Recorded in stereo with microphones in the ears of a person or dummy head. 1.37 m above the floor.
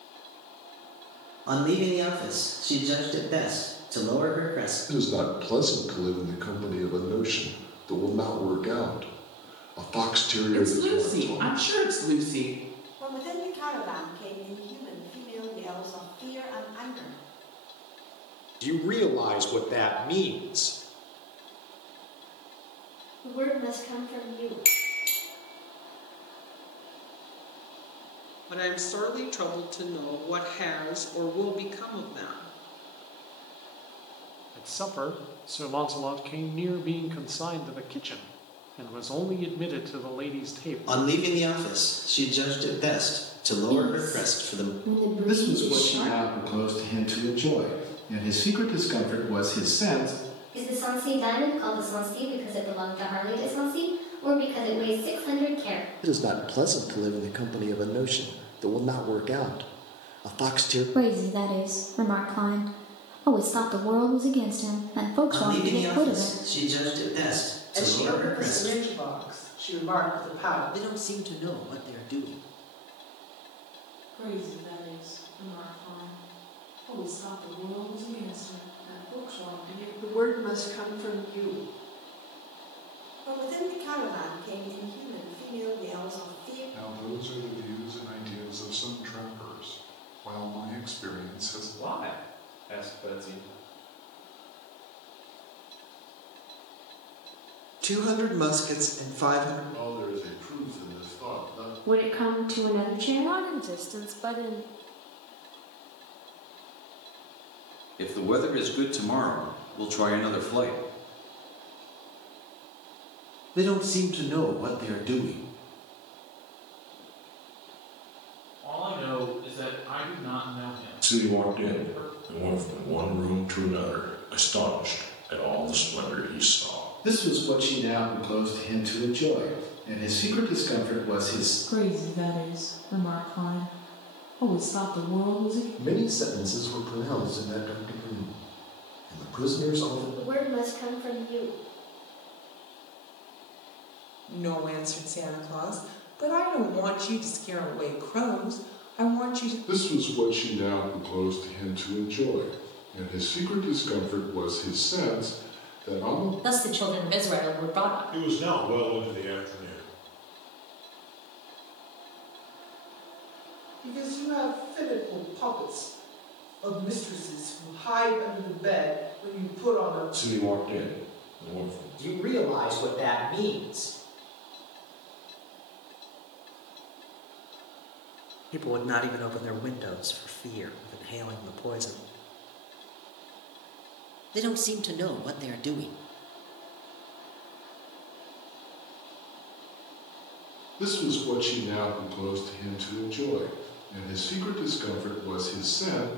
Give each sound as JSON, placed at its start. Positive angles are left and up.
{"t": 1.5, "sound": "a man speaking", "side_deg": -55, "distance_m": 0.9}
{"t": 4.9, "sound": "a man speaking", "side_deg": 0, "distance_m": 2.0}
{"t": 10.5, "sound": "a woman speaking", "side_deg": -55, "distance_m": 0.8}
{"t": 13.0, "sound": "a woman speaking", "side_deg": 10, "distance_m": 2.5}
{"t": 18.6, "sound": "a man speaking", "side_deg": 50, "distance_m": 0.9}
{"t": 23.2, "sound": "a woman speaking", "side_deg": 45, "distance_m": 3.0}
{"t": 24.6, "sound": "a chime", "side_deg": 50, "distance_m": 1.1}
{"t": 28.5, "sound": "a woman speaking", "side_deg": 60, "distance_m": 1.0}
{"t": 34.5, "sound": "a man speaking", "side_deg": 0, "distance_m": 0.6}
{"t": 40.9, "sound": "a man speaking", "side_deg": 40, "distance_m": 1.4}
{"t": 43.7, "sound": "a woman speaking", "side_deg": -60, "distance_m": 0.6}
{"t": 45.3, "sound": "a man speaking", "side_deg": 15, "distance_m": 3.0}
{"t": 50.5, "sound": "a woman speaking", "side_deg": -35, "distance_m": 3.5}
{"t": 56.0, "sound": "a man speaking", "side_deg": -45, "distance_m": 0.6}
{"t": 61.0, "sound": "a woman speaking", "side_deg": -25, "distance_m": 0.6}
{"t": 65.3, "sound": "a man speaking", "side_deg": -75, "distance_m": 2.5}
{"t": 67.8, "sound": "a woman speaking", "side_deg": 20, "distance_m": 2.5}
{"t": 70.7, "sound": "a man speaking", "side_deg": 75, "distance_m": 0.8}
{"t": 74.1, "sound": "a woman speaking", "side_deg": -70, "distance_m": 1.9}
{"t": 80.0, "sound": "a woman speaking", "side_deg": 25, "distance_m": 2.5}
{"t": 83.3, "sound": "a woman speaking", "side_deg": -65, "distance_m": 1.9}
{"t": 86.7, "sound": "a man speaking", "side_deg": -5, "distance_m": 1.9}
{"t": 91.8, "sound": "a man speaking", "side_deg": 40, "distance_m": 2.5}
{"t": 97.8, "sound": "a woman speaking", "side_deg": -80, "distance_m": 1.2}
{"t": 99.7, "sound": "a man speaking", "side_deg": -15, "distance_m": 2.5}
{"t": 101.9, "sound": "a woman speaking", "side_deg": -70, "distance_m": 0.6}
{"t": 103.2, "sound": "a woman speaking", "side_deg": -20, "distance_m": 0.7}
{"t": 108.0, "sound": "a man speaking", "side_deg": 70, "distance_m": 1.2}
{"t": 113.5, "sound": "a man speaking", "side_deg": -10, "distance_m": 0.9}
{"t": 118.6, "sound": "a man speaking", "side_deg": -35, "distance_m": 1.6}
{"t": 121.0, "sound": "a man speaking", "side_deg": -75, "distance_m": 1.9}
{"t": 127.0, "sound": "a man speaking", "side_deg": 65, "distance_m": 3.0}
{"t": 131.7, "sound": "a woman speaking", "side_deg": 55, "distance_m": 0.8}
{"t": 135.8, "sound": "a man speaking", "side_deg": 25, "distance_m": 1.8}
{"t": 140.2, "sound": "a woman speaking", "side_deg": -15, "distance_m": 2.5}
{"t": 144.3, "sound": "a woman speaking", "side_deg": 55, "distance_m": 1.5}
{"t": 149.7, "sound": "a man speaking", "side_deg": 30, "distance_m": 1.6}
{"t": 156.4, "sound": "a woman speaking", "side_deg": -35, "distance_m": 1.4}
{"t": 158.1, "sound": "a man speaking", "side_deg": -50, "distance_m": 1.2}
{"t": 163.8, "sound": "a woman speaking", "side_deg": -70, "distance_m": 3.0}
{"t": 170.1, "sound": "a man speaking", "side_deg": -35, "distance_m": 3.0}
{"t": 172.0, "sound": "a man speaking", "side_deg": 80, "distance_m": 3.5}
{"t": 178.5, "sound": "a man speaking", "side_deg": 60, "distance_m": 0.7}
{"t": 184.3, "sound": "a man speaking", "side_deg": -50, "distance_m": 0.5}
{"t": 190.8, "sound": "a man speaking", "side_deg": 40, "distance_m": 3.0}